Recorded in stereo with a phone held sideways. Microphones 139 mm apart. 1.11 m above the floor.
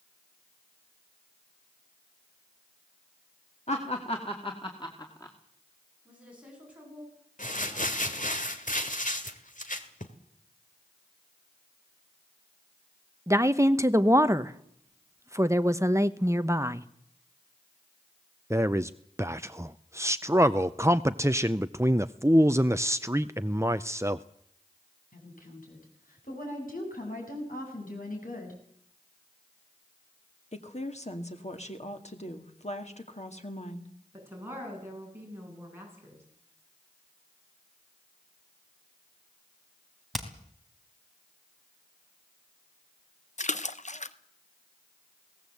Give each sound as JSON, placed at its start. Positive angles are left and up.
{"t": 3.7, "sound": "laughter", "side_deg": 55, "distance_m": 2.5}
{"t": 6.0, "sound": "a woman speaking", "side_deg": -10, "distance_m": 10.0}
{"t": 7.4, "sound": "crumpling", "side_deg": 70, "distance_m": 1.9}
{"t": 13.3, "sound": "a woman speaking", "side_deg": -20, "distance_m": 1.0}
{"t": 18.5, "sound": "a man speaking", "side_deg": -20, "distance_m": 0.5}
{"t": 25.1, "sound": "a woman speaking", "side_deg": 90, "distance_m": 7.5}
{"t": 30.5, "sound": "a woman speaking", "side_deg": 55, "distance_m": 2.0}
{"t": 34.1, "sound": "a woman speaking", "side_deg": -15, "distance_m": 9.5}
{"t": 40.1, "sound": "hammering", "side_deg": 0, "distance_m": 3.0}
{"t": 43.4, "sound": "a splash", "side_deg": 60, "distance_m": 0.9}